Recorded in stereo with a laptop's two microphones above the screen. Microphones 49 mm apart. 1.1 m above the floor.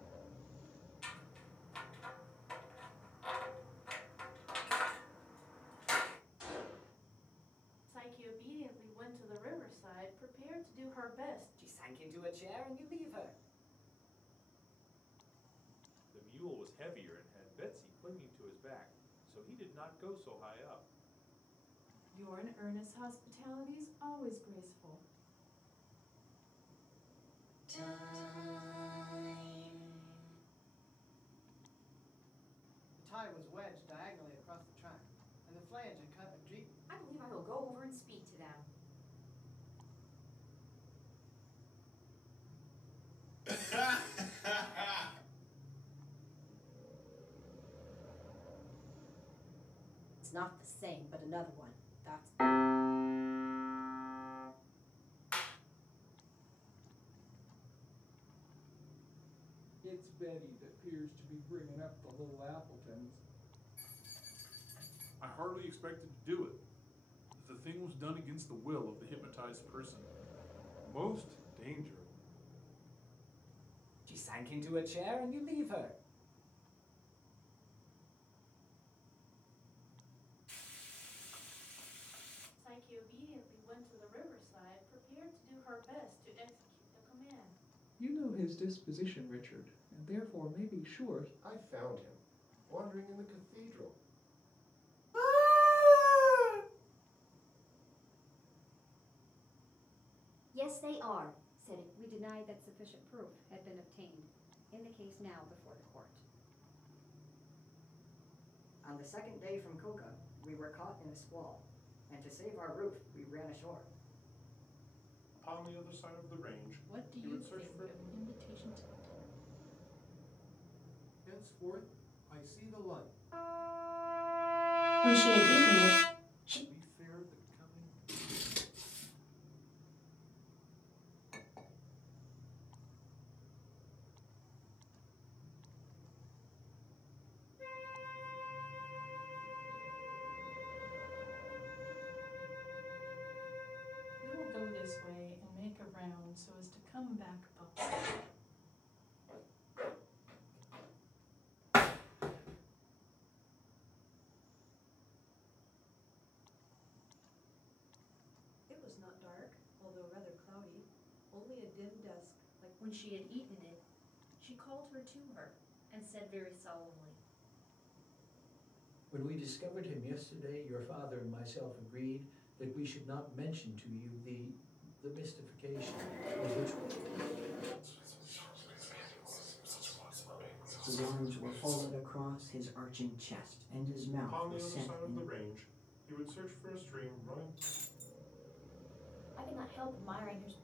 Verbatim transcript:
Psyche obediently went to the riverside, prepared to do her best. She sank into a chair and you leave her. The mule was heavier and had Betsy clinging to his back, so he did not go so high up. Your and Ernest's hospitality is always graceful. Time. The tie was wedged diagonally across the track, and the flange had cut a deep... I believe I will go over and speak to them. It's not the same, but another one. That's... It's Betty that appears to be bringing up the little Appletons. I hardly expected to do it. The thing was done against the will of the hypnotized person. Most dangerous. She sank into a chair and you leave her. Psyche obediently went to the riverside, prepared to do her best to execute the command. You know his disposition, Richard, and therefore may be sure... I found him, wandering in the cathedral. Ah! Yes, they are, said it. We denied that sufficient proof had been obtained in the case now before the court. On the second day from Coca, we were caught in a squall, and to save our roof, we ran ashore. Upon the other side of the range, what do you, you would search think for an invitation to dinner? Henceforth, I see the light. When she had eaten it, she... We feared the coming... Go this way and make a round so as to come back up. It was not dark, although rather cloudy, only a dim dusk. Like when she had eaten it, she called her to her and said very solemnly, "When we discovered him yesterday, your father and myself agreed that we should not mention to you the the mystification of which his arms were folded across his arching chest, and his mouth Upon was set on the other side of the range, he would search for a stream running. I could not help admiring his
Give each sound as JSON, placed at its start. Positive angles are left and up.
{"t": 1.0, "sound": "scissors", "side_deg": 15, "distance_m": 0.6}
{"t": 6.4, "sound": "a gunshot", "side_deg": -15, "distance_m": 2.0}
{"t": 7.9, "sound": "a woman speaking", "side_deg": -30, "distance_m": 1.9}
{"t": 11.6, "sound": "a man speaking", "side_deg": -40, "distance_m": 1.0}
{"t": 16.1, "sound": "a man speaking", "side_deg": -10, "distance_m": 0.5}
{"t": 22.1, "sound": "a woman speaking", "side_deg": -65, "distance_m": 1.1}
{"t": 27.7, "sound": "singing", "side_deg": -20, "distance_m": 1.5}
{"t": 33.0, "sound": "a man speaking", "side_deg": 15, "distance_m": 1.0}
{"t": 36.9, "sound": "a woman speaking", "side_deg": -65, "distance_m": 1.3}
{"t": 43.5, "sound": "laughter", "side_deg": 0, "distance_m": 1.2}
{"t": 50.2, "sound": "a woman speaking", "side_deg": -60, "distance_m": 0.8}
{"t": 52.4, "sound": "a piano", "side_deg": 0, "distance_m": 0.7}
{"t": 55.3, "sound": "a clap", "side_deg": 25, "distance_m": 0.6}
{"t": 59.8, "sound": "a woman speaking", "side_deg": -60, "distance_m": 0.7}
{"t": 63.8, "sound": "keys jangling", "side_deg": -30, "distance_m": 1.9}
{"t": 65.2, "sound": "a man speaking", "side_deg": -55, "distance_m": 0.6}
{"t": 70.8, "sound": "a man speaking", "side_deg": -5, "distance_m": 0.6}
{"t": 74.1, "sound": "a man speaking", "side_deg": -50, "distance_m": 0.7}
{"t": 80.5, "sound": "frying", "side_deg": -10, "distance_m": 2.0}
{"t": 82.6, "sound": "a woman speaking", "side_deg": -15, "distance_m": 2.0}
{"t": 88.0, "sound": "a woman speaking", "side_deg": 15, "distance_m": 0.9}
{"t": 91.4, "sound": "a man speaking", "side_deg": -75, "distance_m": 1.3}
{"t": 95.1, "sound": "a scream", "side_deg": -25, "distance_m": 2.5}
{"t": 100.5, "sound": "a woman speaking", "side_deg": -70, "distance_m": 1.0}
{"t": 102.0, "sound": "a woman speaking", "side_deg": -30, "distance_m": 0.5}
{"t": 108.8, "sound": "a man speaking", "side_deg": 50, "distance_m": 0.8}
{"t": 115.3, "sound": "a man speaking", "side_deg": 40, "distance_m": 0.9}
{"t": 116.9, "sound": "a woman speaking", "side_deg": -50, "distance_m": 0.9}
{"t": 121.2, "sound": "a man speaking", "side_deg": 30, "distance_m": 0.7}
{"t": 123.3, "sound": "a trumpet", "side_deg": -40, "distance_m": 0.9}
{"t": 125.0, "sound": "a woman speaking", "side_deg": -25, "distance_m": 2.0}
{"t": 126.7, "sound": "a man speaking", "side_deg": -50, "distance_m": 0.5}
{"t": 128.1, "sound": "scissors", "side_deg": 20, "distance_m": 1.2}
{"t": 131.3, "sound": "a clink", "side_deg": 0, "distance_m": 0.7}
{"t": 137.6, "sound": "a flute", "side_deg": 20, "distance_m": 1.1}
{"t": 144.2, "sound": "a woman speaking", "side_deg": -50, "distance_m": 2.0}
{"t": 147.8, "sound": "tearing paper", "side_deg": -20, "distance_m": 1.4}
{"t": 149.3, "sound": "a zipper", "side_deg": -55, "distance_m": 1.6}
{"t": 151.7, "sound": "a door slam", "side_deg": -70, "distance_m": 0.8}
{"t": 158.7, "sound": "a woman speaking", "side_deg": -75, "distance_m": 1.3}
{"t": 162.8, "sound": "a woman speaking", "side_deg": -40, "distance_m": 1.1}
{"t": 169.1, "sound": "a man speaking", "side_deg": -60, "distance_m": 1.5}
{"t": 175.7, "sound": "chewing", "side_deg": -15, "distance_m": 1.7}
{"t": 177.8, "sound": "whispering", "side_deg": -55, "distance_m": 1.6}
{"t": 180.9, "sound": "a man speaking", "side_deg": -50, "distance_m": 0.7}
{"t": 184.2, "sound": "a man speaking", "side_deg": -15, "distance_m": 2.0}
{"t": 187.6, "sound": "breaking glass", "side_deg": 0, "distance_m": 1.9}
{"t": 189.4, "sound": "a woman speaking", "side_deg": -45, "distance_m": 2.5}